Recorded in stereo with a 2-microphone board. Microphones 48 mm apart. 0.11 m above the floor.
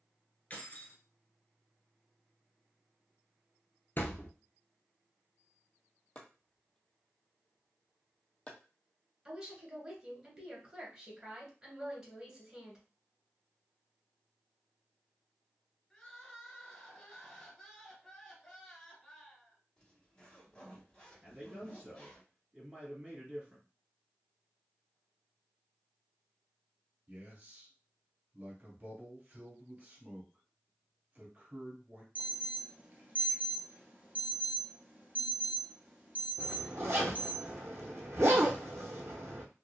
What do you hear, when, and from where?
0.5 s keys jangling: 35° left (ahead or behind), 0.9 m
4.0 s a thud: 45° left (ahead or behind), 0.7 m
6.2 s chopping: 25° left (ahead or behind), 1.0 m
9.2 s a woman speaking: 20° right (ahead or behind), 1.7 m
15.9 s crying: 15° left (ahead or behind), 1.1 m
19.8 s a zipper: 15° left (ahead or behind), 2 m
21.2 s a man speaking: 40° right (ahead or behind), 1.9 m
27.1 s a man speaking: 40° right (ahead or behind), 1.7 m
32.1 s an alarm: 35° right (ahead or behind), 1.1 m
36.4 s a zipper: 70° right (ahead or behind), 0.9 m